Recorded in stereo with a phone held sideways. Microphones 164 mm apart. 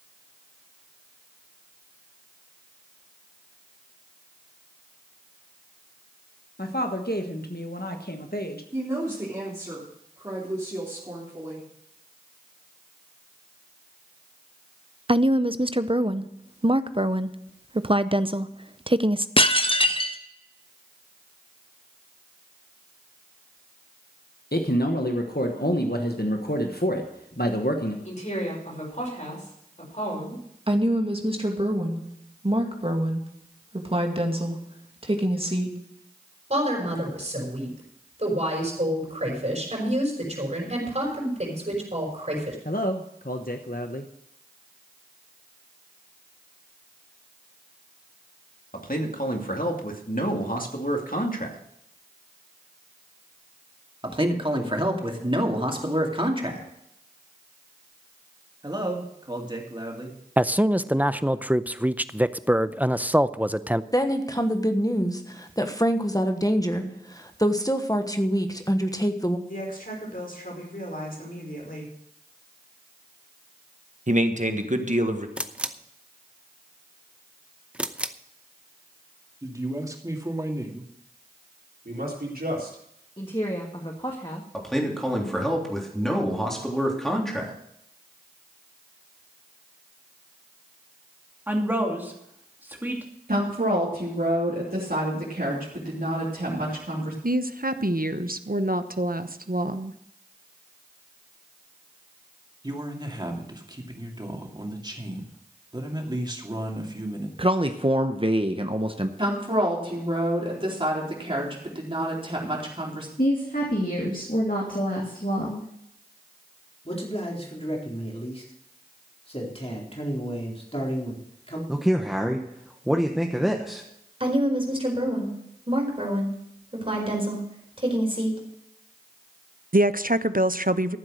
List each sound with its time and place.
6.6 s a woman speaking: 80° left, 1.4 m
8.7 s a woman speaking: 20° right (ahead or behind), 3.5 m
15.1 s a woman speaking: 35° right (ahead or behind), 0.6 m
19.4 s dishes clattering: 35° left (ahead or behind), 0.8 m
24.5 s a man speaking: 85° left, 1.3 m
28.1 s a woman speaking: 50° left (ahead or behind), 6 m
30.7 s a woman speaking: 35° right (ahead or behind), 2 m
36.5 s a woman speaking: 45° right (ahead or behind), 5.5 m
42.6 s a man speaking: 65° left (ahead or behind), 0.9 m
48.7 s a man speaking: 60° left (ahead or behind), 2.5 m
54.0 s a man speaking: 35° right (ahead or behind), 2.5 m
58.6 s a man speaking: 25° right (ahead or behind), 3 m
60.4 s a man speaking: 10° right (ahead or behind), 0.5 m
63.9 s a woman speaking: 20° left (ahead or behind), 1.3 m
69.5 s a woman speaking: 65° left (ahead or behind), 5.5 m
74.1 s a man speaking: 50° right (ahead or behind), 1.4 m
75.4 s a camera shutter: 5° right (ahead or behind), 0.7 m
79.4 s a man speaking: 20° right (ahead or behind), 2.5 m
81.8 s a man speaking: 70° right (ahead or behind), 4 m
83.2 s a woman speaking: 35° left (ahead or behind), 1.8 m
84.5 s a man speaking: centre (ahead or behind), 3.5 m
91.5 s a woman speaking: 10° right (ahead or behind), 2.5 m
93.3 s a woman speaking: 65° right (ahead or behind), 3 m
97.2 s a woman speaking: 65° right (ahead or behind), 1.0 m
102.6 s a man speaking: 25° right (ahead or behind), 2.5 m
107.4 s a man speaking: 35° right (ahead or behind), 0.7 m
109.2 s a woman speaking: 35° right (ahead or behind), 4 m
113.2 s a woman speaking: 60° left (ahead or behind), 2.5 m
116.8 s a man speaking: 40° left (ahead or behind), 4 m
121.7 s a man speaking: centre (ahead or behind), 1.0 m
124.2 s a woman speaking: 35° right (ahead or behind), 4.5 m
129.7 s a woman speaking: 60° right (ahead or behind), 0.6 m